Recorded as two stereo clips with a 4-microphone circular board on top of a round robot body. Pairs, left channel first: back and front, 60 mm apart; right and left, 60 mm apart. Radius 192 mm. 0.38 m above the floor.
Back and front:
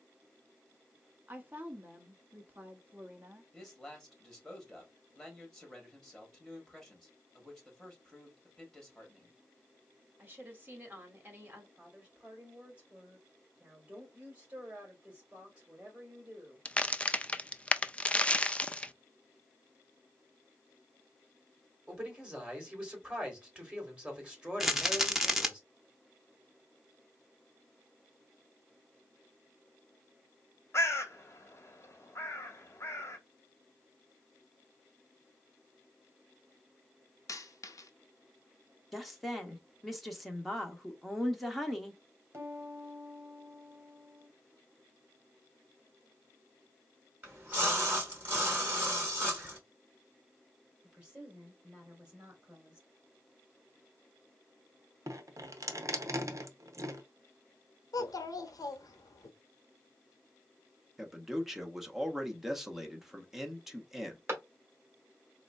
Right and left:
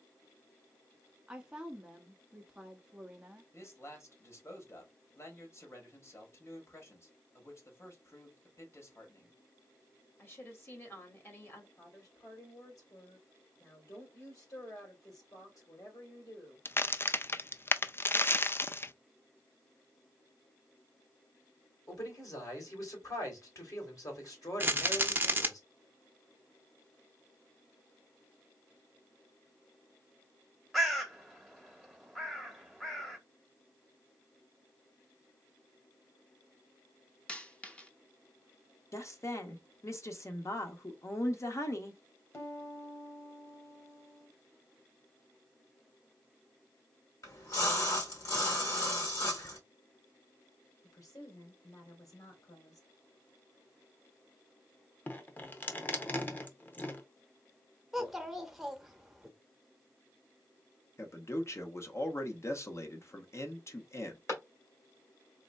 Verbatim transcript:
"I found them," replied Florina. This last disposed of, Lanyard surrendered himself to new impressions, of which the first proved a bit disheartening. "I should have seen it on any other—" Father's parting words were, "Now don't you stir out of this box, whatever you do." Opening his eyes, he was surprised to feel himself extraordinarily vigorous. Just then, Mister Simba, who owned the honey, to pursue him, the matter was not closed. Cappadocia was already desolated from end to end.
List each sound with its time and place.
1.3 s a woman speaking: 25° left, 1.4 m
3.5 s a man speaking: 95° right, 1.9 m
10.2 s a woman speaking: 50° right, 2 m
11.8 s a woman speaking: 70° right, 2.5 m
16.6 s a crack: 120° right, 0.6 m
21.9 s a man speaking: 70° right, 2.5 m
24.6 s a rattle: 80° left, 1.0 m
30.7 s a bird: straight behind, 1.5 m
37.3 s a dropped coin: 160° right, 0.8 m
38.9 s a woman speaking: 90° right, 1.4 m
42.3 s a piano: 45° right, 1.9 m
47.2 s a splash: 65° right, 2.5 m
50.8 s a woman speaking: 70° right, 3 m
55.1 s dripping: 30° right, 0.8 m
57.9 s a child speaking: 175° left, 1.0 m
61.0 s a man speaking: 85° right, 1.1 m
64.3 s a clap: 55° right, 2.0 m